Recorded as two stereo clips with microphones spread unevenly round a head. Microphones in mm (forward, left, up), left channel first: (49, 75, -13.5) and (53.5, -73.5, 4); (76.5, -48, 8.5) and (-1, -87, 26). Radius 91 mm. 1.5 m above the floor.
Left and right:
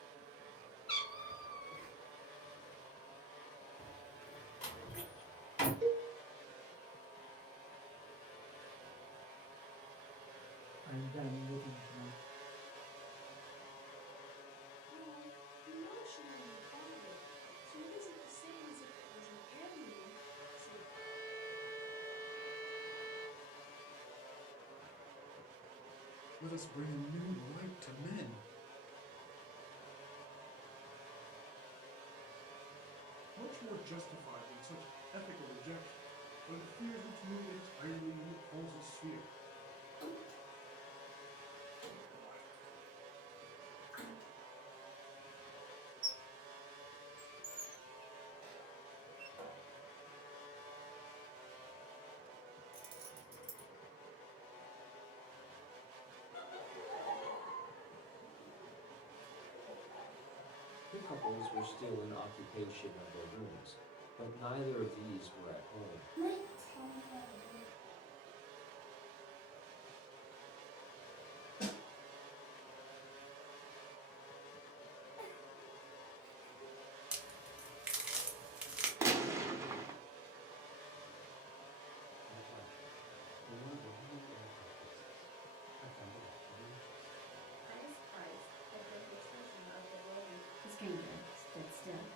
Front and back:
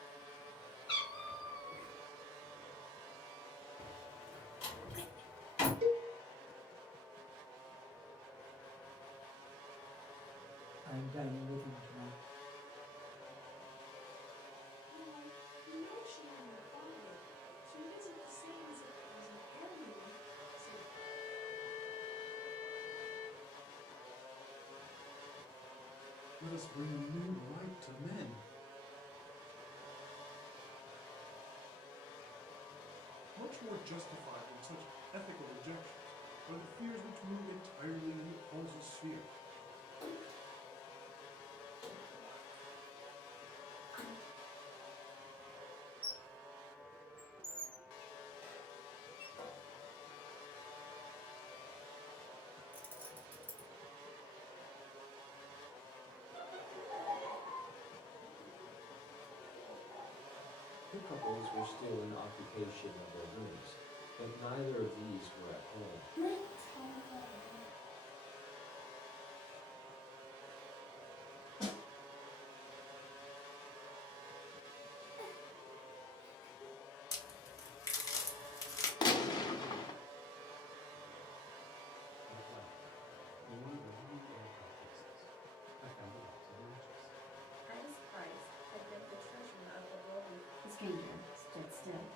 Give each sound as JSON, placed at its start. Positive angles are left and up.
{"t": 0.9, "sound": "a cat meowing", "azimuth_deg": 50, "distance_m": 1.8}
{"t": 3.8, "sound": "a door slam", "azimuth_deg": 50, "distance_m": 1.5}
{"t": 5.8, "sound": "a cowbell", "azimuth_deg": -150, "distance_m": 0.6}
{"t": 10.8, "sound": "a man speaking", "azimuth_deg": -125, "distance_m": 0.8}
{"t": 14.9, "sound": "a woman speaking", "azimuth_deg": 40, "distance_m": 1.3}
{"t": 20.9, "sound": "a violin", "azimuth_deg": 85, "distance_m": 1.6}
{"t": 26.4, "sound": "a man speaking", "azimuth_deg": 60, "distance_m": 0.5}
{"t": 33.4, "sound": "a man speaking", "azimuth_deg": -155, "distance_m": 0.6}
{"t": 40.0, "sound": "a splash", "azimuth_deg": 90, "distance_m": 1.5}
{"t": 46.0, "sound": "a squeak", "azimuth_deg": -100, "distance_m": 1.0}
{"t": 49.4, "sound": "a cupboard door", "azimuth_deg": -10, "distance_m": 0.7}
{"t": 52.7, "sound": "keys jangling", "azimuth_deg": -105, "distance_m": 0.5}
{"t": 56.3, "sound": "laughter", "azimuth_deg": 80, "distance_m": 1.4}
{"t": 60.9, "sound": "a man speaking", "azimuth_deg": 40, "distance_m": 0.7}
{"t": 66.2, "sound": "a child speaking", "azimuth_deg": -35, "distance_m": 0.7}
{"t": 71.6, "sound": "a snare drum", "azimuth_deg": 100, "distance_m": 2.0}
{"t": 75.2, "sound": "a giggle", "azimuth_deg": 165, "distance_m": 0.9}
{"t": 77.1, "sound": "a crack", "azimuth_deg": -15, "distance_m": 0.6}
{"t": 79.0, "sound": "a gunshot", "azimuth_deg": -15, "distance_m": 0.6}
{"t": 82.3, "sound": "a man speaking", "azimuth_deg": 150, "distance_m": 0.6}
{"t": 87.7, "sound": "a woman speaking", "azimuth_deg": -50, "distance_m": 0.9}
{"t": 90.6, "sound": "a woman speaking", "azimuth_deg": -165, "distance_m": 0.6}